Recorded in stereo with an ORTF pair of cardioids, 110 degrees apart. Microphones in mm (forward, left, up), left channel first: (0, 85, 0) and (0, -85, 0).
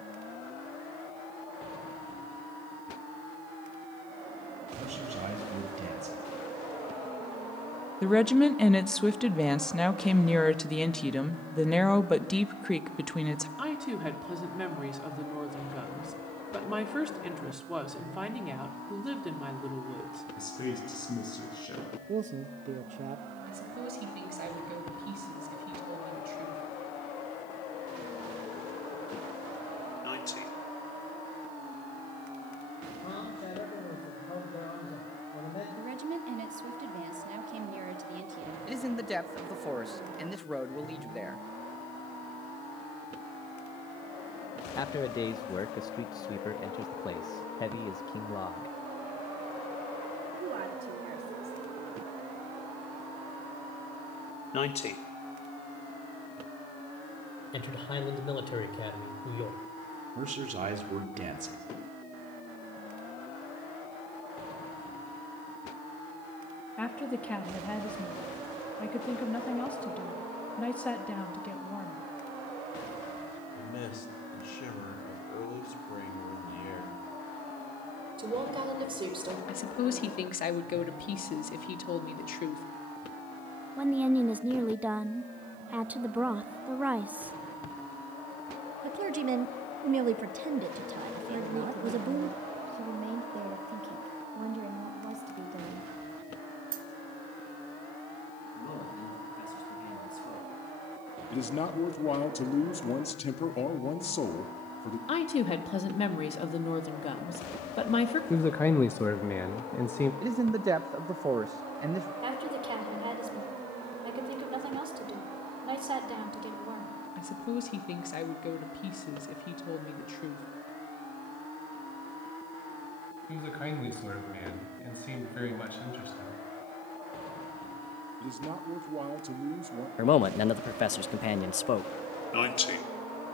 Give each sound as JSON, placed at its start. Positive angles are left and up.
{"t": 4.8, "sound": "a man speaking", "azimuth_deg": -45, "distance_m": 7.0}
{"t": 8.0, "sound": "a woman speaking", "azimuth_deg": 5, "distance_m": 1.1}
{"t": 13.6, "sound": "a woman speaking", "azimuth_deg": -5, "distance_m": 2.0}
{"t": 20.4, "sound": "a man speaking", "azimuth_deg": 25, "distance_m": 9.0}
{"t": 22.1, "sound": "a man speaking", "azimuth_deg": -45, "distance_m": 0.8}
{"t": 23.5, "sound": "a woman speaking", "azimuth_deg": -70, "distance_m": 5.0}
{"t": 30.0, "sound": "a man speaking", "azimuth_deg": 20, "distance_m": 2.5}
{"t": 33.0, "sound": "a man speaking", "azimuth_deg": 35, "distance_m": 4.0}
{"t": 35.8, "sound": "a woman speaking", "azimuth_deg": -45, "distance_m": 1.8}
{"t": 38.7, "sound": "a man speaking", "azimuth_deg": 0, "distance_m": 0.9}
{"t": 44.8, "sound": "a man speaking", "azimuth_deg": 25, "distance_m": 0.6}
{"t": 50.3, "sound": "a woman speaking", "azimuth_deg": -70, "distance_m": 2.0}
{"t": 54.5, "sound": "a man speaking", "azimuth_deg": 40, "distance_m": 0.8}
{"t": 57.5, "sound": "a man speaking", "azimuth_deg": 30, "distance_m": 3.5}
{"t": 60.1, "sound": "a man speaking", "azimuth_deg": -50, "distance_m": 3.5}
{"t": 66.8, "sound": "a woman speaking", "azimuth_deg": 10, "distance_m": 1.9}
{"t": 73.5, "sound": "a man speaking", "azimuth_deg": 70, "distance_m": 4.0}
{"t": 78.2, "sound": "a woman speaking", "azimuth_deg": -30, "distance_m": 5.0}
{"t": 79.5, "sound": "a woman speaking", "azimuth_deg": 60, "distance_m": 2.0}
{"t": 83.8, "sound": "a woman speaking", "azimuth_deg": -10, "distance_m": 0.9}
{"t": 88.8, "sound": "a woman speaking", "azimuth_deg": -50, "distance_m": 1.1}
{"t": 91.3, "sound": "a woman speaking", "azimuth_deg": -40, "distance_m": 1.8}
{"t": 96.7, "sound": "a dropped coin", "azimuth_deg": -55, "distance_m": 2.5}
{"t": 98.5, "sound": "a man speaking", "azimuth_deg": 55, "distance_m": 9.0}
{"t": 101.3, "sound": "a man speaking", "azimuth_deg": 35, "distance_m": 2.0}
{"t": 105.1, "sound": "a woman speaking", "azimuth_deg": 40, "distance_m": 2.5}
{"t": 108.3, "sound": "a man speaking", "azimuth_deg": 15, "distance_m": 0.7}
{"t": 110.2, "sound": "a man speaking", "azimuth_deg": -20, "distance_m": 0.5}
{"t": 112.2, "sound": "a woman speaking", "azimuth_deg": -30, "distance_m": 4.0}
{"t": 117.2, "sound": "a woman speaking", "azimuth_deg": 55, "distance_m": 1.4}
{"t": 123.3, "sound": "a man speaking", "azimuth_deg": 10, "distance_m": 5.5}
{"t": 128.2, "sound": "a man speaking", "azimuth_deg": -35, "distance_m": 1.6}
{"t": 130.0, "sound": "a man speaking", "azimuth_deg": 45, "distance_m": 0.6}
{"t": 132.3, "sound": "a man speaking", "azimuth_deg": 30, "distance_m": 1.7}